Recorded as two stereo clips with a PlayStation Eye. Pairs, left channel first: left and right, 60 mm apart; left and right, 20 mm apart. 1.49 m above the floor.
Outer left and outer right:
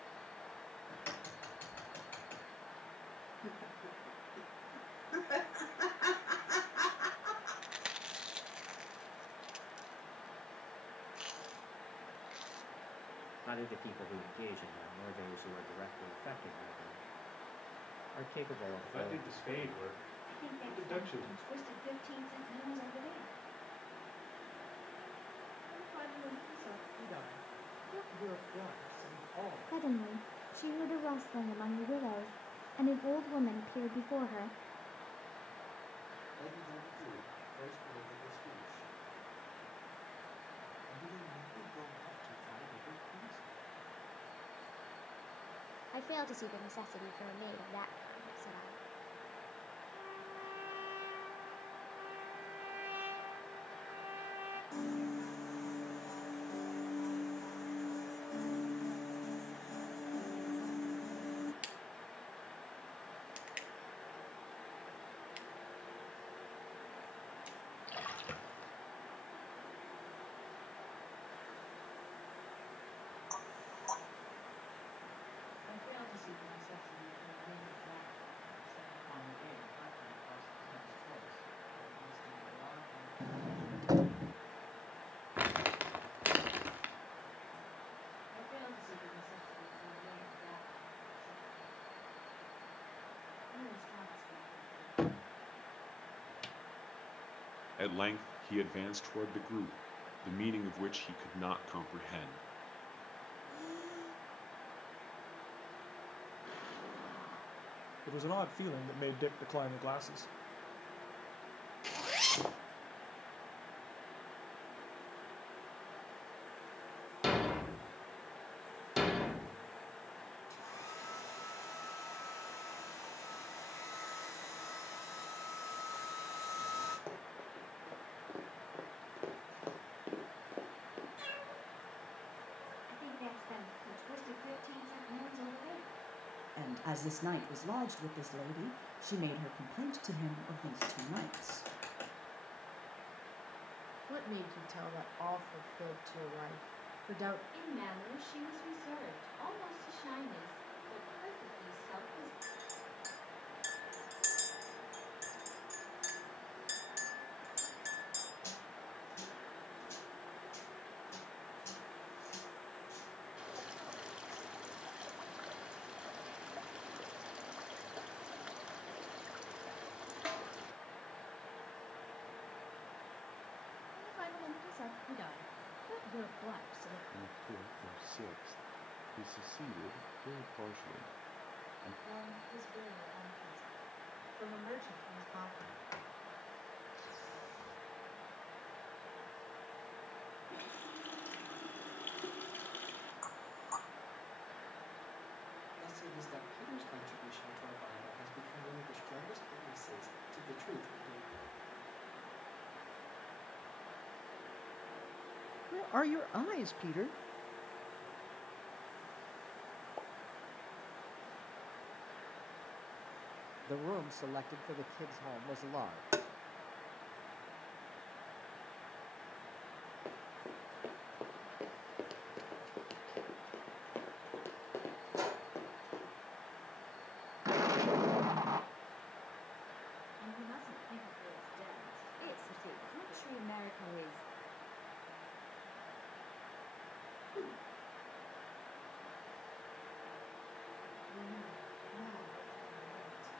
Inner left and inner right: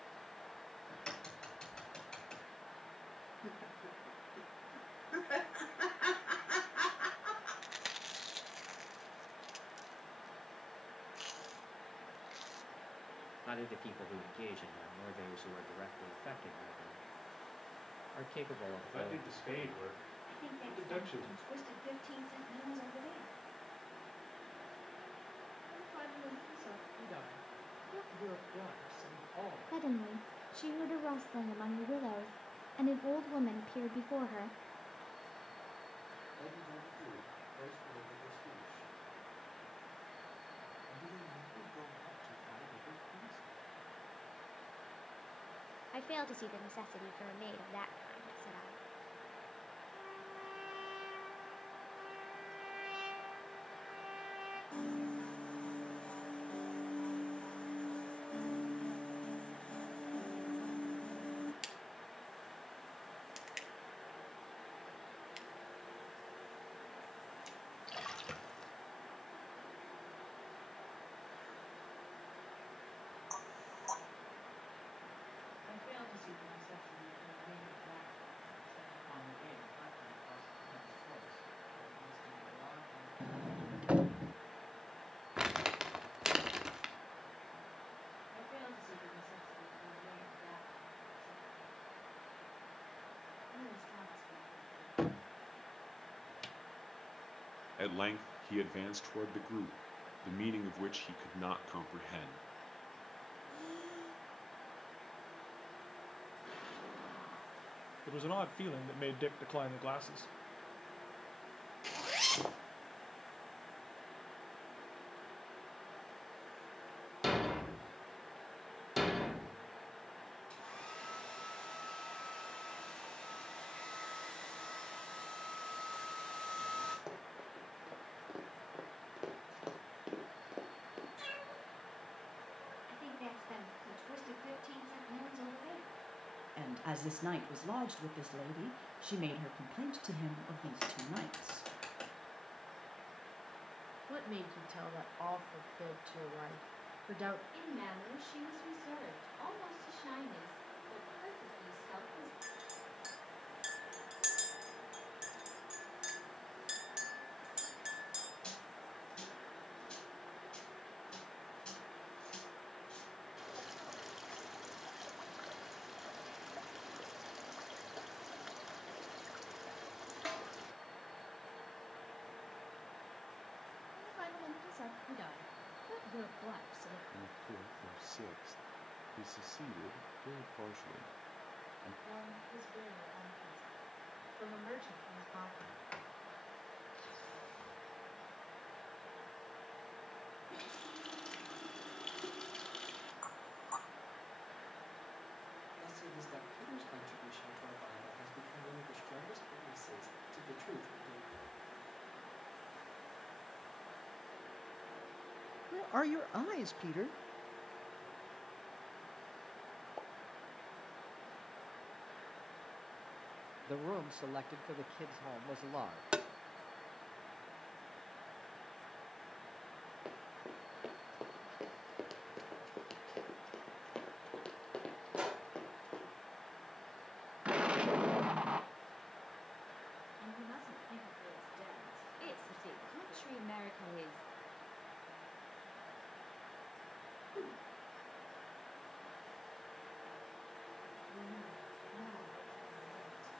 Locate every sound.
0.9 s a crack: 35° left (ahead or behind), 9 m
3.4 s laughter: 70° left (ahead or behind), 8.5 m
7.6 s chewing: 15° right (ahead or behind), 0.7 m
13.5 s a man speaking: 45° left (ahead or behind), 1.5 m
18.8 s a man speaking: 20° left (ahead or behind), 4 m
20.3 s a woman speaking: 20° left (ahead or behind), 5.5 m
25.7 s a woman speaking: 40° right (ahead or behind), 4.5 m
29.7 s a woman speaking: 45° left (ahead or behind), 0.8 m
36.4 s a man speaking: 60° left (ahead or behind), 5.5 m
40.9 s a man speaking: 5° left (ahead or behind), 3 m
45.9 s a woman speaking: 70° left (ahead or behind), 0.9 m
49.9 s a trumpet: 35° right (ahead or behind), 3 m
54.7 s a piano: 80° left, 0.6 m
61.6 s a crack: 20° right (ahead or behind), 1.5 m
67.9 s a splash: 30° left (ahead or behind), 1.2 m
73.3 s knocking: 10° left (ahead or behind), 1.0 m
75.7 s a woman speaking: 55° left (ahead or behind), 7 m
79.1 s a man speaking: 40° left (ahead or behind), 7.5 m
83.2 s a sliding door: 85° right, 0.7 m
85.4 s crumpling: 35° right (ahead or behind), 1.3 m
88.3 s a woman speaking: 10° left (ahead or behind), 6.5 m
93.5 s a woman speaking: 25° left (ahead or behind), 5.5 m
95.0 s a cupboard door: 5° left (ahead or behind), 0.5 m
97.8 s a man speaking: centre (ahead or behind), 1.1 m
103.5 s breathing: 50° left (ahead or behind), 5.5 m
106.4 s an explosion: 10° left (ahead or behind), 7.5 m
108.1 s a man speaking: 80° left, 1.1 m
111.8 s a zipper: 5° left (ahead or behind), 1.1 m
117.2 s a thud: 5° right (ahead or behind), 1.7 m
120.5 s a hair dryer: 50° left (ahead or behind), 6.5 m
127.1 s running footsteps: 35° right (ahead or behind), 3.5 m; by 131.1 s 30° right (ahead or behind), 1.7 m
131.2 s a cat meowing: 20° right (ahead or behind), 5.5 m
132.9 s a woman speaking: 50° right (ahead or behind), 4.5 m
136.6 s a woman speaking: 60° right (ahead or behind), 1.3 m
140.7 s a crack: 40° left (ahead or behind), 3 m
144.1 s a woman speaking: 75° right (ahead or behind), 1.8 m
147.5 s a woman speaking: 10° right (ahead or behind), 5 m
152.4 s a clink: 45° right (ahead or behind), 3.5 m
158.4 s a dropped coin: 45° left (ahead or behind), 5.5 m
163.4 s dripping: 20° right (ahead or behind), 1.1 m
170.2 s a snare drum: 15° right (ahead or behind), 2.5 m
173.9 s a woman speaking: 15° left (ahead or behind), 2 m
177.1 s a man speaking: 20° right (ahead or behind), 0.8 m
182.0 s a woman speaking: 60° right (ahead or behind), 5 m
185.6 s a sliding door: 80° left, 2 m
190.5 s a running tap: 35° left (ahead or behind), 1.8 m
193.2 s knocking: 85° left, 0.8 m
195.8 s a man speaking: 5° right (ahead or behind), 4 m
201.3 s breathing: 40° left (ahead or behind), 6 m
205.7 s a man speaking: 20° left (ahead or behind), 0.6 m
210.0 s a pop: 20° right (ahead or behind), 1.1 m
213.7 s a man speaking: 60° right (ahead or behind), 0.6 m
216.1 s tapping: 55° right (ahead or behind), 0.5 m
220.1 s running footsteps: 50° right (ahead or behind), 2.5 m; by 226.1 s 50° left (ahead or behind), 3.5 m
225.2 s a gunshot: 80° right, 4 m
227.4 s an explosion: 75° right (ahead or behind), 1.3 m
230.2 s a woman speaking: 40° right (ahead or behind), 2.5 m
232.2 s a woman speaking: 50° left (ahead or behind), 1.7 m
237.3 s a whoosh: 80° left, 2.5 m
241.1 s a woman speaking: 45° left (ahead or behind), 8 m